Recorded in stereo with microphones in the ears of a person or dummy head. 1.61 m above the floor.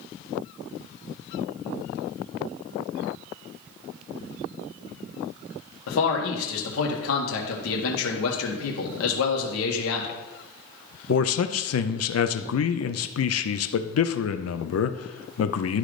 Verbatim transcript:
The Far East is the point of contact of the adventuring Western people, as well as of the Asiatic. Or such things as agree in species but differ in number, agree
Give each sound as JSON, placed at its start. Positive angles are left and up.
{"t": 5.9, "sound": "a man speaking", "side_deg": 85, "distance_m": 1.6}
{"t": 11.1, "sound": "a man speaking", "side_deg": 75, "distance_m": 0.6}